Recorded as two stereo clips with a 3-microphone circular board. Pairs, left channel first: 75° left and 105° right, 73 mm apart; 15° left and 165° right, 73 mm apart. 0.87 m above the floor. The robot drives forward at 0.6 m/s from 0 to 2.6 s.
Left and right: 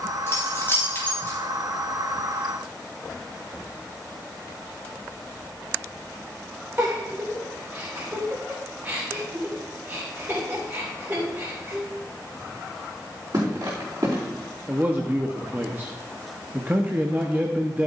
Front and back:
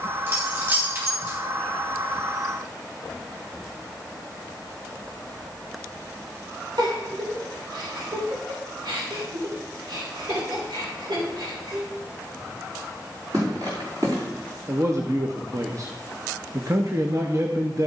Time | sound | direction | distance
0.3 | keys jangling | 135° left | 3.5 m
6.8 | a giggle | 165° right | 4 m
13.3 | footsteps | 135° right | 5 m
14.7 | a man speaking | 160° right | 1.0 m